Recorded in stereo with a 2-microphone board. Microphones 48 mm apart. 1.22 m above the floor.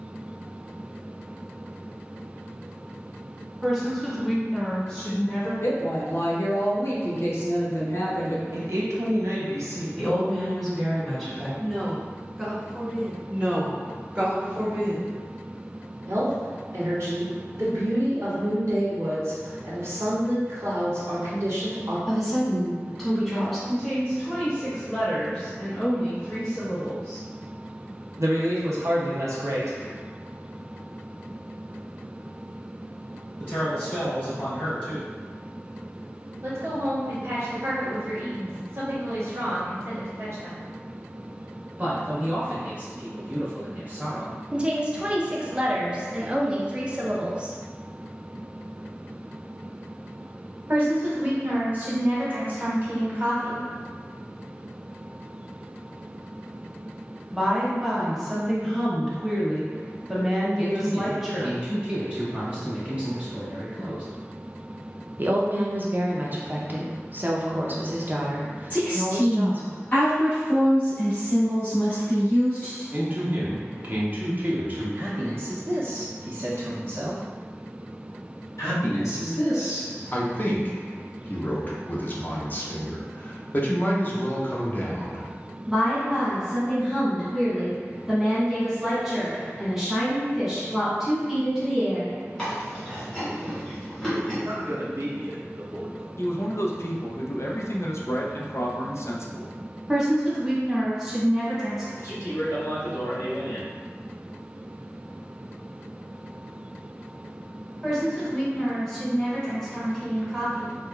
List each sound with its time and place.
3.6 s a woman speaking: 5° right (ahead or behind), 1.2 m; by 5.5 s 10° left (ahead or behind), 1.1 m
5.6 s a woman speaking: 55° left (ahead or behind), 0.8 m
8.5 s a woman speaking: 75° right (ahead or behind), 0.9 m
10.0 s a woman speaking: 10° left (ahead or behind), 1.7 m
11.6 s a woman speaking: centre (ahead or behind), 0.7 m
13.3 s a woman speaking: 25° right (ahead or behind), 1.2 m
16.1 s a woman speaking: 70° right (ahead or behind), 1.3 m
22.1 s a woman speaking: 10° left (ahead or behind), 1.8 m
23.7 s a woman speaking: 15° left (ahead or behind), 0.5 m
28.2 s a man speaking: 75° right (ahead or behind), 0.6 m
33.4 s a man speaking: 30° left (ahead or behind), 1.9 m
36.4 s a woman speaking: 70° right (ahead or behind), 1.2 m
41.8 s a man speaking: 30° right (ahead or behind), 1.2 m
44.5 s a woman speaking: 20° right (ahead or behind), 0.6 m
50.7 s a woman speaking: 35° right (ahead or behind), 1.3 m
57.3 s a woman speaking: 5° right (ahead or behind), 1.0 m
60.6 s a man speaking: 25° right (ahead or behind), 1.3 m
65.2 s a woman speaking: 35° right (ahead or behind), 0.6 m
68.7 s a woman speaking: 30° left (ahead or behind), 1.6 m
72.9 s a man speaking: 35° right (ahead or behind), 0.7 m
75.0 s a man speaking: 45° right (ahead or behind), 1.0 m
78.6 s a man speaking: 85° left, 1.2 m
80.1 s a man speaking: 35° left (ahead or behind), 0.6 m
85.7 s a woman speaking: 5° right (ahead or behind), 1.3 m
92.4 s chewing: 15° left (ahead or behind), 1.6 m
94.5 s a man speaking: 55° right (ahead or behind), 0.8 m
96.2 s a man speaking: 60° left (ahead or behind), 0.5 m
99.9 s a woman speaking: 5° right (ahead or behind), 1.2 m
102.0 s a man speaking: 70° left (ahead or behind), 1.4 m
107.8 s a woman speaking: 15° left (ahead or behind), 1.7 m